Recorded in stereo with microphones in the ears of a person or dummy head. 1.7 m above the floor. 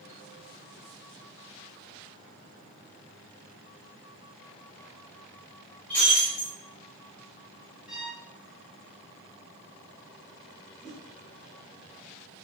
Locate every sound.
5.9 s breaking glass: 10° left (ahead or behind), 2 m
7.9 s a violin: centre (ahead or behind), 1.5 m
10.8 s a whoosh: centre (ahead or behind), 2 m